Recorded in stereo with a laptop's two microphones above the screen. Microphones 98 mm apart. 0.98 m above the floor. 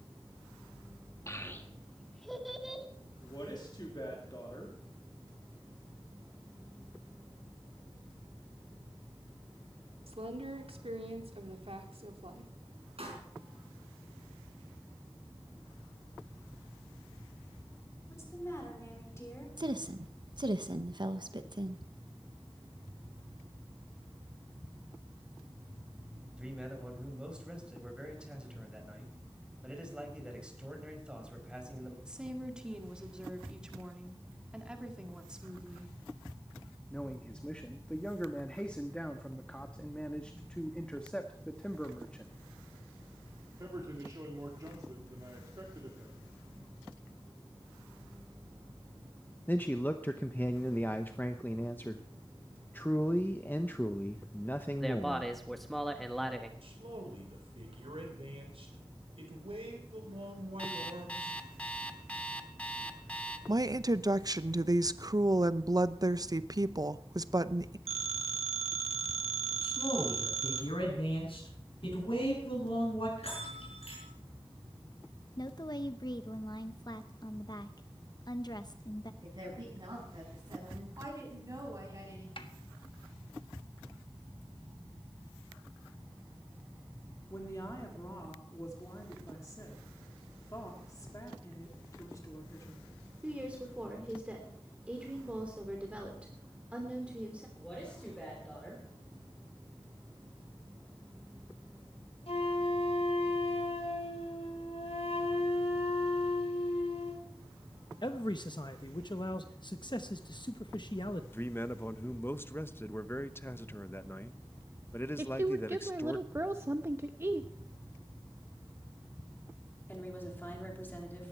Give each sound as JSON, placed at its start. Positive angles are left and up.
{"t": 1.3, "sound": "a child speaking", "side_deg": 30, "distance_m": 1.2}
{"t": 3.2, "sound": "a woman speaking", "side_deg": 45, "distance_m": 2.5}
{"t": 10.1, "sound": "a woman speaking", "side_deg": -75, "distance_m": 2.5}
{"t": 13.0, "sound": "a pop", "side_deg": -80, "distance_m": 4.5}
{"t": 18.1, "sound": "a woman speaking", "side_deg": 30, "distance_m": 3.5}
{"t": 19.6, "sound": "a woman speaking", "side_deg": -50, "distance_m": 1.1}
{"t": 26.4, "sound": "a man speaking", "side_deg": -10, "distance_m": 4.5}
{"t": 32.0, "sound": "a woman speaking", "side_deg": -10, "distance_m": 1.6}
{"t": 36.9, "sound": "a man speaking", "side_deg": 10, "distance_m": 1.2}
{"t": 43.6, "sound": "a man speaking", "side_deg": -35, "distance_m": 1.8}
{"t": 49.5, "sound": "a man speaking", "side_deg": 20, "distance_m": 0.8}
{"t": 54.8, "sound": "a man speaking", "side_deg": 0, "distance_m": 1.2}
{"t": 56.6, "sound": "a man speaking", "side_deg": -70, "distance_m": 4.0}
{"t": 60.6, "sound": "an alarm clock", "side_deg": 15, "distance_m": 0.9}
{"t": 63.5, "sound": "a woman speaking", "side_deg": -40, "distance_m": 0.7}
{"t": 67.9, "sound": "a phone ringing", "side_deg": -80, "distance_m": 1.7}
{"t": 69.6, "sound": "a man speaking", "side_deg": 65, "distance_m": 7.0}
{"t": 73.2, "sound": "a bell", "side_deg": 85, "distance_m": 6.0}
{"t": 75.4, "sound": "a woman speaking", "side_deg": 45, "distance_m": 0.5}
{"t": 79.2, "sound": "a woman speaking", "side_deg": -50, "distance_m": 7.5}
{"t": 81.0, "sound": "a woman speaking", "side_deg": -35, "distance_m": 7.0}
{"t": 82.4, "sound": "a snare drum", "side_deg": 60, "distance_m": 1.5}
{"t": 87.3, "sound": "a woman speaking", "side_deg": 35, "distance_m": 1.7}
{"t": 93.2, "sound": "a woman speaking", "side_deg": -15, "distance_m": 3.0}
{"t": 97.6, "sound": "a woman speaking", "side_deg": 10, "distance_m": 4.0}
{"t": 102.3, "sound": "a flute", "side_deg": 85, "distance_m": 1.8}
{"t": 108.0, "sound": "a man speaking", "side_deg": 50, "distance_m": 0.8}
{"t": 111.3, "sound": "a man speaking", "side_deg": 25, "distance_m": 0.9}
{"t": 115.2, "sound": "a woman speaking", "side_deg": -25, "distance_m": 0.7}
{"t": 119.9, "sound": "a woman speaking", "side_deg": 20, "distance_m": 3.0}